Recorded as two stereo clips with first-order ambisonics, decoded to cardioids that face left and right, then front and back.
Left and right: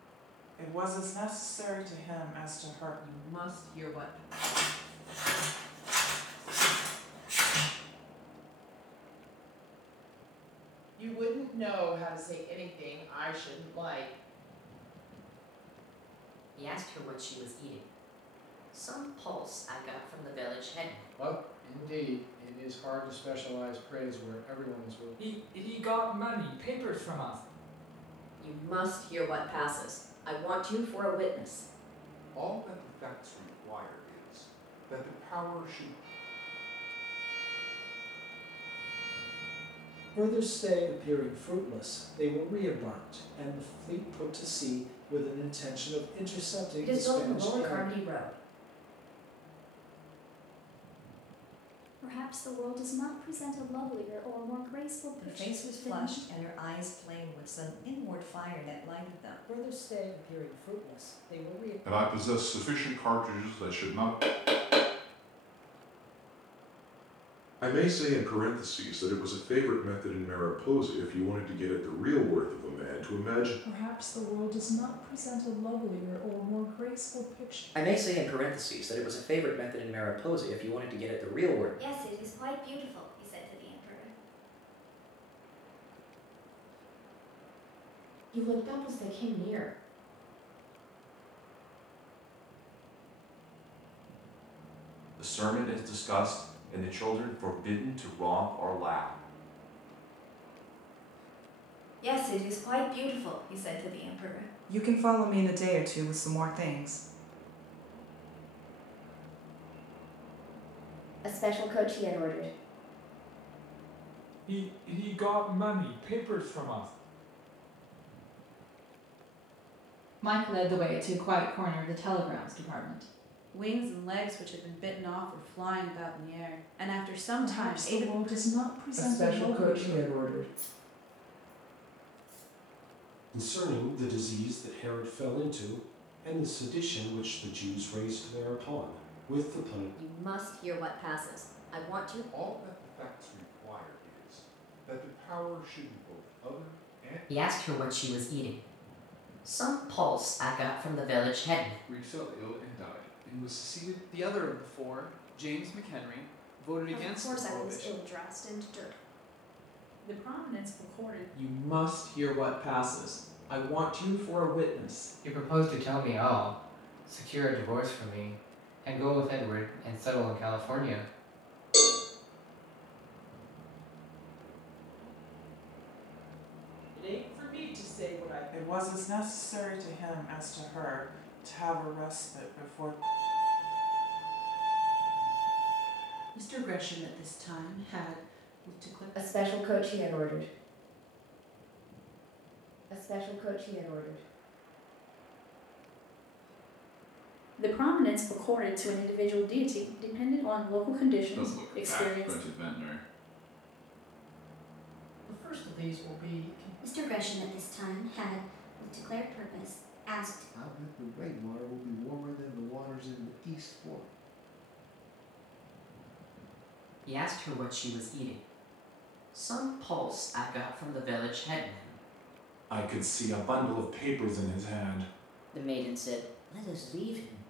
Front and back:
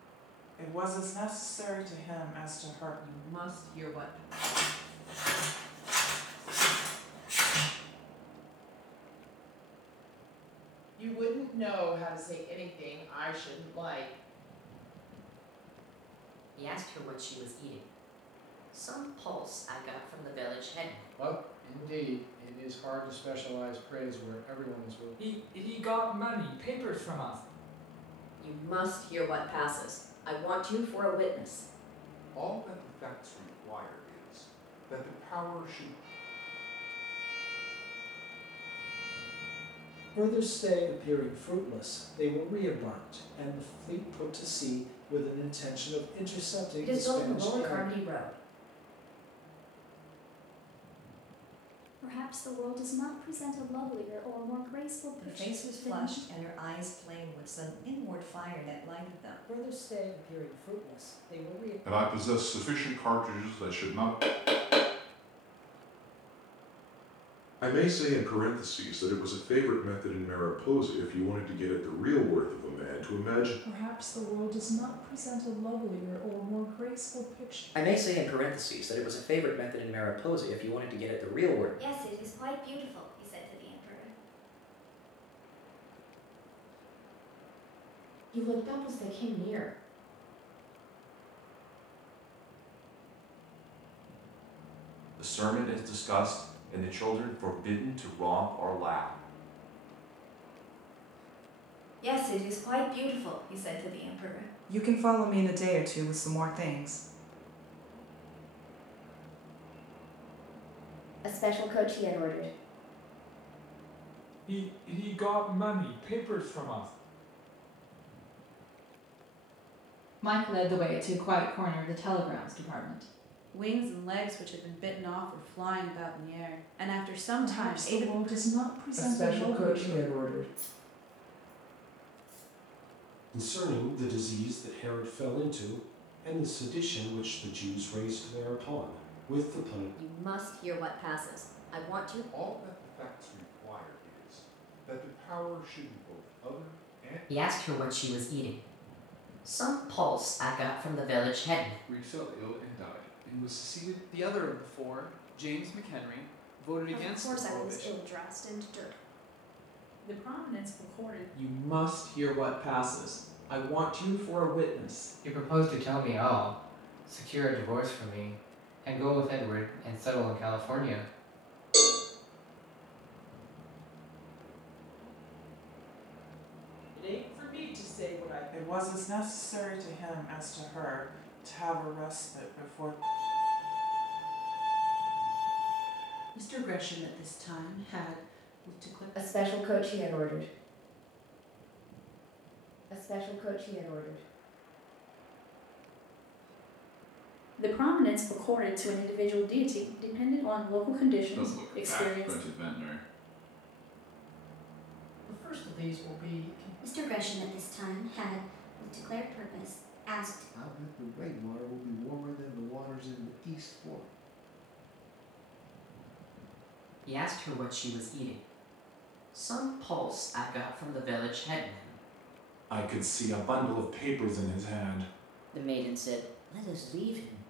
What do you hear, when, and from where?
0.6 s a woman speaking: 60° right, 1.0 m
3.0 s a woman speaking: 155° left, 1.0 m
4.3 s scissors: 70° right, 1.2 m
11.0 s a woman speaking: 65° right, 1.0 m
16.6 s a man speaking: 165° right, 0.8 m
21.2 s a man speaking: 165° right, 0.9 m
25.2 s a man speaking: 125° right, 1.0 m
28.4 s a woman speaking: 25° right, 0.8 m
32.4 s a man speaking: 50° right, 0.9 m
36.0 s a violin: 105° right, 1.4 m
40.1 s a man speaking: 25° right, 0.9 m
46.8 s a woman speaking: 125° right, 1.1 m
52.0 s a woman speaking: 35° left, 0.7 m
55.2 s a woman speaking: 115° left, 0.7 m
59.5 s a man speaking: 75° left, 0.6 m
61.9 s a man speaking: 115° right, 0.7 m
64.2 s knocking: 35° right, 1.2 m
67.6 s a man speaking: 10° left, 0.6 m
73.7 s a woman speaking: 105° left, 0.6 m
77.8 s a man speaking: 5° right, 0.6 m
81.8 s a woman speaking: 120° right, 1.1 m
88.3 s a woman speaking: 120° right, 1.1 m
95.2 s a man speaking: 155° right, 0.8 m
102.0 s a woman speaking: 50° left, 0.8 m
104.7 s a woman speaking: 115° right, 0.6 m
111.2 s a woman speaking: 5° left, 0.6 m
114.5 s a man speaking: 85° right, 0.9 m
120.2 s a woman speaking: 55° right, 1.2 m
123.5 s a woman speaking: 145° right, 0.5 m
127.4 s a woman speaking: 145° left, 1.0 m
129.0 s a woman speaking: 85° right, 0.6 m
130.6 s keys jangling: 135° right, 1.3 m
133.3 s a man speaking: 140° right, 1.0 m
140.0 s a woman speaking: 145° right, 0.5 m
142.3 s a man speaking: 125° right, 1.2 m
147.3 s a man speaking: 40° left, 0.8 m
151.9 s a man speaking: 175° left, 0.5 m
154.1 s a man speaking: 25° left, 0.5 m
156.9 s a woman speaking: 170° left, 0.5 m
160.0 s a woman speaking: 60° right, 0.9 m
161.3 s a woman speaking: 155° left, 0.8 m
165.2 s a man speaking: 110° right, 1.1 m
171.7 s a cowbell: 155° left, 1.3 m
176.9 s a woman speaking: 40° right, 0.9 m
178.5 s a woman speaking: 70° left, 0.7 m
183.0 s a violin: 115° right, 1.6 m
186.3 s a woman speaking: 55° right, 1.1 m
189.2 s a woman speaking: 105° right, 0.9 m
192.9 s a woman speaking: 80° right, 0.6 m
197.6 s a woman speaking: 40° left, 0.6 m
201.3 s a man speaking: 130° right, 1.3 m
205.3 s a man speaking: 130° right, 1.2 m
206.8 s a woman speaking: 140° right, 1.1 m
210.5 s a man speaking: 35° left, 1.1 m
217.1 s a man speaking: 125° right, 1.2 m
222.7 s a man speaking: 135° right, 0.7 m
225.5 s a man speaking: 175° left, 0.5 m